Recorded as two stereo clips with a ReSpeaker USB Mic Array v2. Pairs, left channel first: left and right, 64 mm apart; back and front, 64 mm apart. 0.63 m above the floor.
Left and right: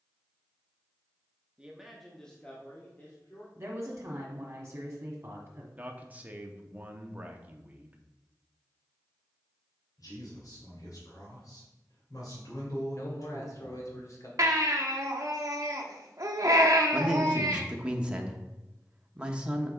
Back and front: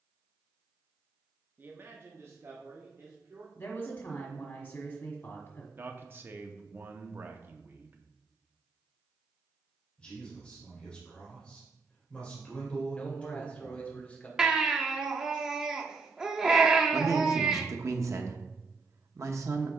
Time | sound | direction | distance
1.6 | a man speaking | 25° right | 0.8 m
3.5 | a woman speaking | 130° right | 1.3 m
5.8 | a man speaking | 35° right | 0.8 m
10.0 | a man speaking | 110° left | 2.5 m
12.9 | a man speaking | 115° left | 1.7 m
14.4 | a baby crying | 75° right | 0.8 m
16.9 | a man speaking | 20° right | 0.9 m